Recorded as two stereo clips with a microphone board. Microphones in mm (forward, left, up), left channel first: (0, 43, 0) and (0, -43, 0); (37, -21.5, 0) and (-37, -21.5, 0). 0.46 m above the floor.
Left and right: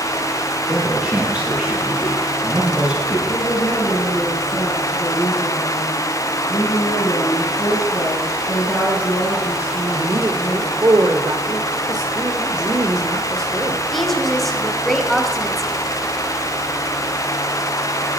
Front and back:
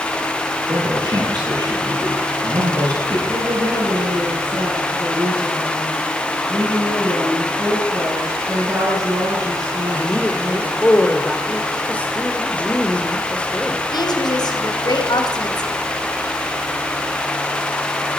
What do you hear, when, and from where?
0.7 s a man speaking: 165° right, 9.5 m
3.3 s a woman speaking: 145° left, 7.5 m
9.9 s a man speaking: 65° right, 1.4 m
13.9 s a woman speaking: straight ahead, 2.5 m